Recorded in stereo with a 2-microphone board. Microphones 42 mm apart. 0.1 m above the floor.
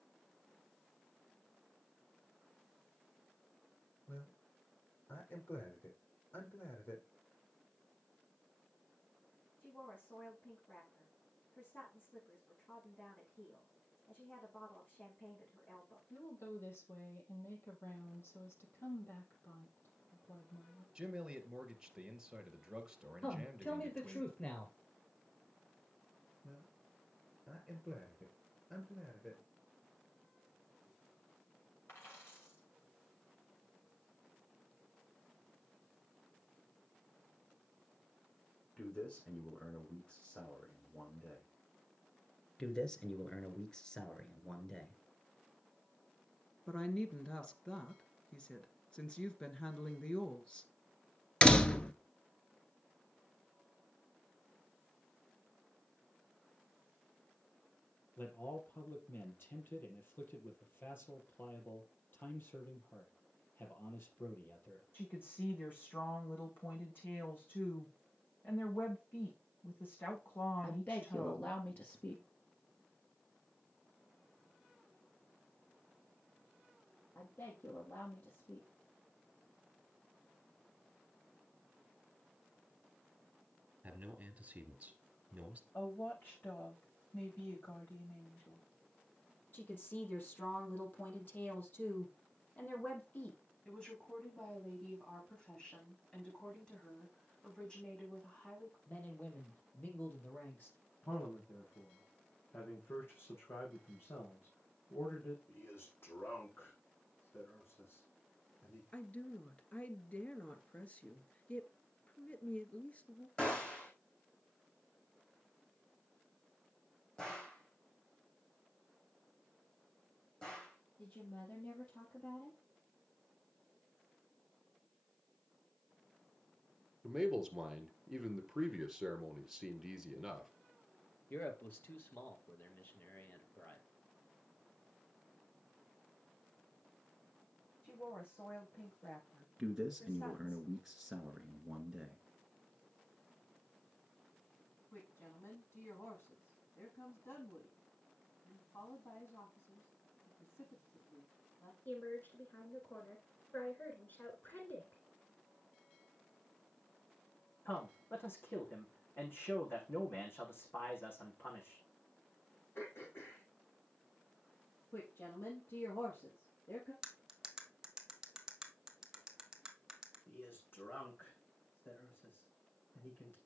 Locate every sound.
4.1 s a man speaking: 55° left (ahead or behind), 3.5 m
9.6 s a woman speaking: 45° left (ahead or behind), 7 m
16.1 s a woman speaking: 65° left (ahead or behind), 4.5 m
20.9 s a man speaking: 15° right (ahead or behind), 1.9 m
23.2 s a man speaking: 25° left (ahead or behind), 1.8 m
26.4 s a man speaking: 5° left (ahead or behind), 2.5 m
31.9 s a dropped coin: 70° left (ahead or behind), 7 m
38.8 s a man speaking: 30° left (ahead or behind), 5.5 m
42.6 s a man speaking: 15° left (ahead or behind), 1.9 m
46.7 s a woman speaking: 20° left (ahead or behind), 1.6 m
51.4 s a door slam: 25° left (ahead or behind), 1.1 m
58.2 s a man speaking: 55° left (ahead or behind), 3.5 m
64.9 s a woman speaking: 55° left (ahead or behind), 7.5 m
70.6 s a woman speaking: 50° left (ahead or behind), 1.8 m
77.2 s a woman speaking: 60° left (ahead or behind), 3 m
83.8 s a man speaking: 30° right (ahead or behind), 1.9 m
85.7 s a woman speaking: 55° left (ahead or behind), 8.5 m
89.5 s a woman speaking: 45° left (ahead or behind), 4.5 m
93.7 s a woman speaking: 25° left (ahead or behind), 7 m
98.9 s a man speaking: 45° left (ahead or behind), 4 m
101.0 s a man speaking: 70° left (ahead or behind), 5.5 m
105.5 s a man speaking: 65° left (ahead or behind), 6.5 m
108.9 s a woman speaking: 35° left (ahead or behind), 1.5 m
113.4 s a gunshot: 30° left (ahead or behind), 3 m
117.2 s a gunshot: 25° left (ahead or behind), 6 m
121.0 s a woman speaking: 55° left (ahead or behind), 2.5 m
127.0 s a man speaking: 5° right (ahead or behind), 1.8 m
131.3 s a man speaking: 55° left (ahead or behind), 2 m
137.8 s a woman speaking: 55° left (ahead or behind), 7 m
139.6 s a man speaking: 5° right (ahead or behind), 1.3 m
144.9 s a woman speaking: 75° left (ahead or behind), 5.5 m
151.8 s a woman speaking: 50° left (ahead or behind), 5 m
157.7 s a man speaking: 65° left (ahead or behind), 6.5 m
162.8 s throat clearing: 75° left (ahead or behind), 4.5 m
164.9 s a woman speaking: 65° left (ahead or behind), 3.5 m
167.0 s cutlery clinking: 10° right (ahead or behind), 1.8 m
170.3 s a man speaking: 55° left (ahead or behind), 7.5 m